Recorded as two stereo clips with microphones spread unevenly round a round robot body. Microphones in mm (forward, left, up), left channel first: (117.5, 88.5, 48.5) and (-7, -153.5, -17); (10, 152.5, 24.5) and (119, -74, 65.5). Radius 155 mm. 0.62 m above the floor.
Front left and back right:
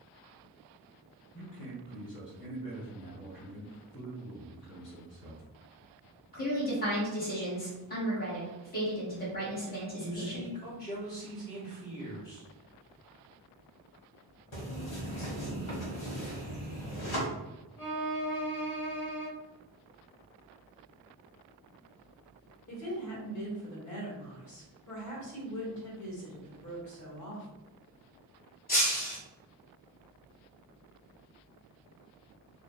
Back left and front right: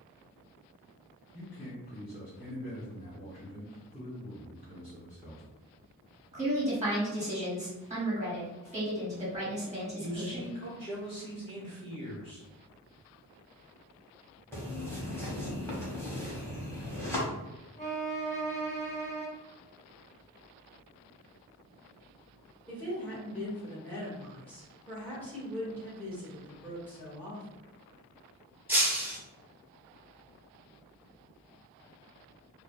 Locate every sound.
1.3 s a man speaking: 80° left, 1.6 m; by 5.5 s 55° left, 4 m
6.3 s a woman speaking: 15° left, 1.9 m
10.0 s a man speaking: 5° left, 1.4 m
14.5 s a bird: 35° left, 1.6 m
17.8 s a violin: 75° left, 1.6 m
22.7 s a woman speaking: 35° left, 1.9 m
28.7 s breaking glass: 15° left, 1.3 m